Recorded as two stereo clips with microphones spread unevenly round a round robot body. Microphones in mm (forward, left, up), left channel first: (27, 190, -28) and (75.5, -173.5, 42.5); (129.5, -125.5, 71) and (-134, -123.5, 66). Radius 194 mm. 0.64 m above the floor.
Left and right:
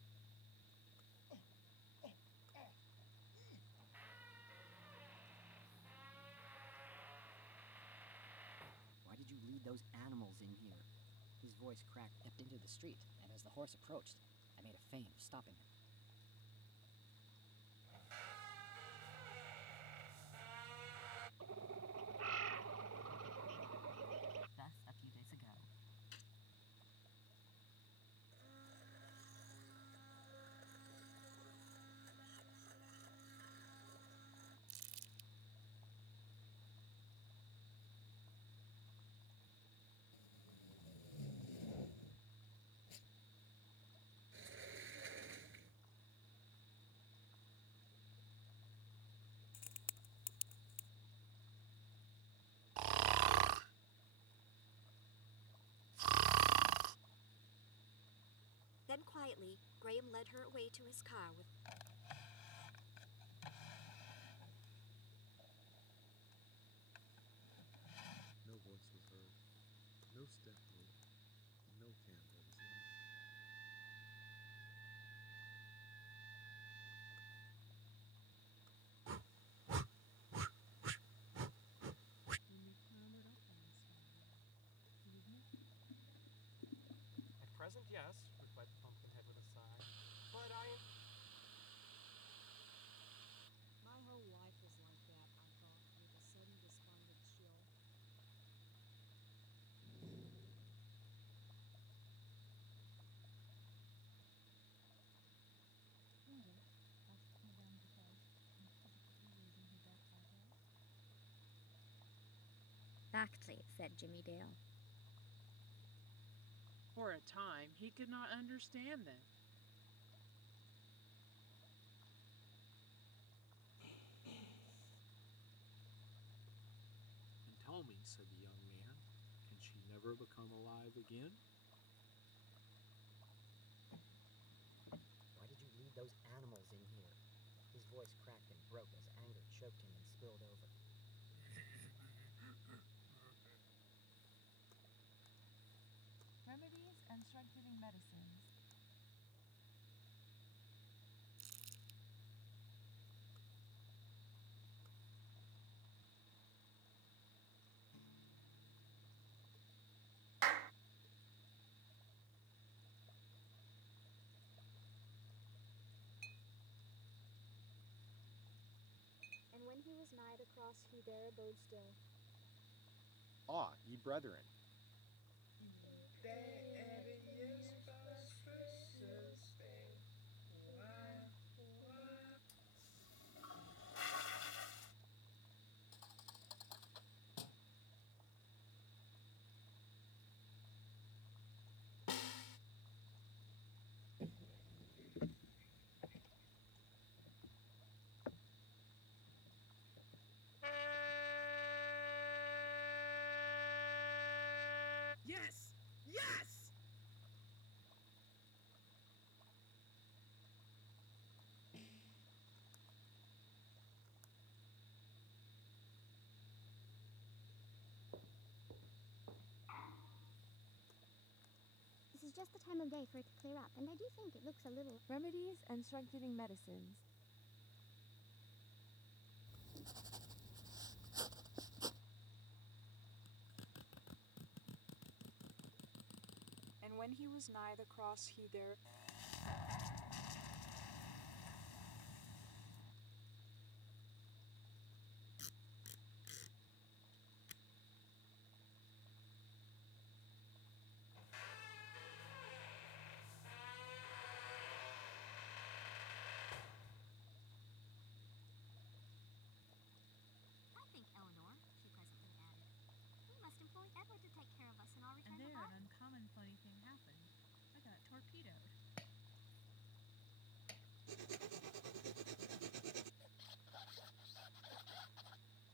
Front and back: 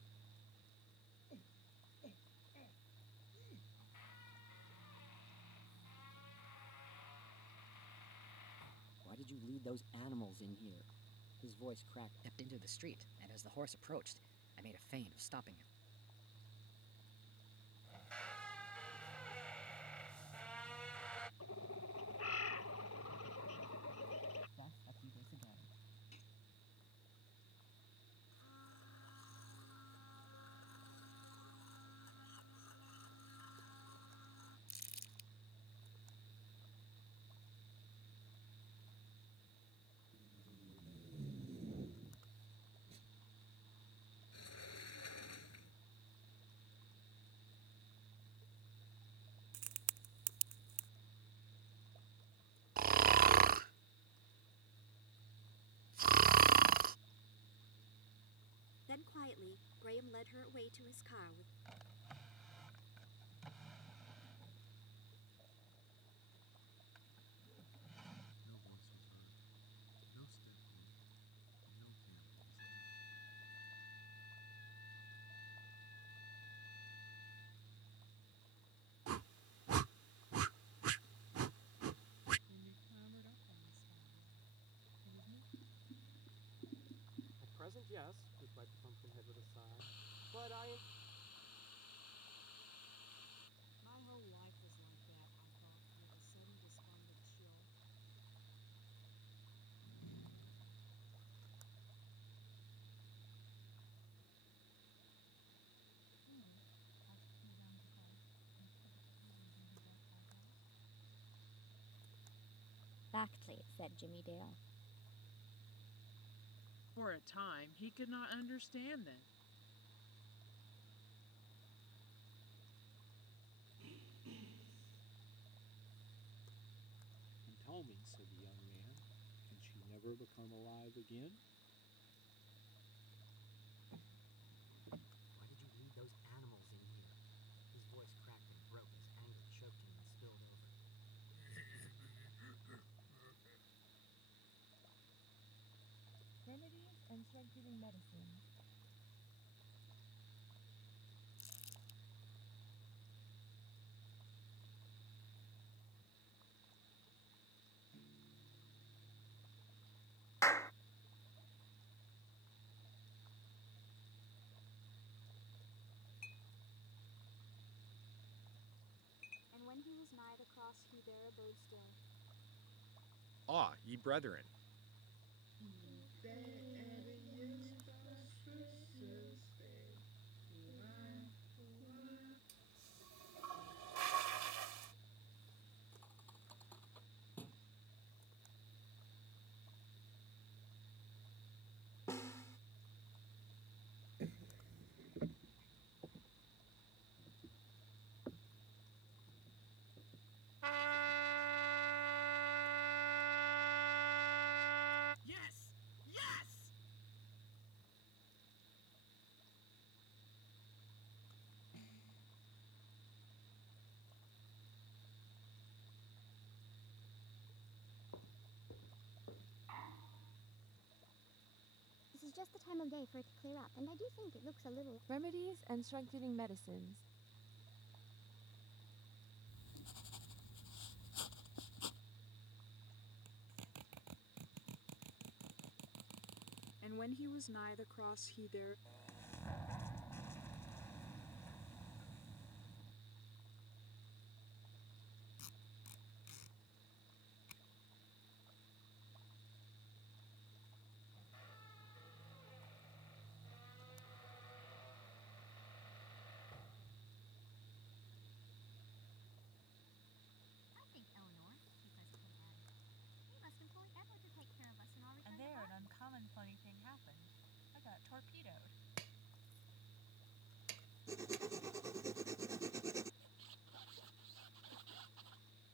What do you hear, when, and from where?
1.3 s a shout: 70° left
3.7 s a squeak: 5° left
9.1 s a man speaking: 60° right
12.2 s a man speaking: 165° right
17.8 s a squeak: 85° right
21.4 s a bird: 30° right
24.6 s a man speaking: 75° left
26.1 s a gunshot: 70° left
28.3 s a blender: 20° right
34.7 s crumpling: 55° right
40.1 s tape being pulled: 105° left
44.3 s a sliding door: 25° right
49.5 s a crack: 165° left
52.8 s snoring: 120° right
58.9 s a woman speaking: 50° left
61.6 s a drawer: 90° left
68.4 s a man speaking: 15° left
72.6 s a trumpet: 30° right
79.1 s a whoosh: 145° right
82.5 s a woman speaking: 155° left
85.5 s boiling: 65° left
87.4 s a man speaking: 105° left
89.8 s a hiss: 25° right
93.8 s a woman speaking: 30° right
99.8 s a door slam: straight ahead
106.3 s a woman speaking: 15° right
113.1 s a woman speaking: 65° left
117.0 s a woman speaking: 25° right
123.8 s throat clearing: 125° left
127.5 s a man speaking: 60° left
133.9 s footsteps: 140° left; by 135.1 s 145° left
135.4 s a man speaking: straight ahead
141.3 s laughter: 35° right
146.5 s a woman speaking: 70° left
151.4 s crumpling: 40° right
157.9 s a guitar: 65° left
160.4 s a clap: 75° right
166.2 s a clink: 15° right
169.5 s a woman speaking: 10° right
173.5 s a man speaking: 170° right
175.6 s singing: 110° left
182.5 s a toilet flushing: 155° left
185.9 s a thud: 85° left
192.1 s a snare drum: 80° left
194.2 s footsteps: 140° right; by 201.1 s 75° left
200.6 s a trumpet: 165° left
205.2 s a shout: 15° left
211.7 s a snare drum: 25° left
218.1 s footsteps: 25° right; by 219.5 s 40° right
219.7 s a clunk: 145° left
222.1 s a woman speaking: 60° left
225.1 s a woman speaking: 130° left
229.5 s writing: 5° right
233.2 s a zipper: 160° left
236.8 s a woman speaking: 40° right
238.8 s an explosion: 85° left
245.4 s tape being pulled: 35° left
251.2 s a squeak: 80° left
260.8 s a woman speaking: 55° left
265.2 s a woman speaking: 165° left
269.0 s chopping: 175° right
271.1 s writing: 100° right
273.2 s a squeak: 125° left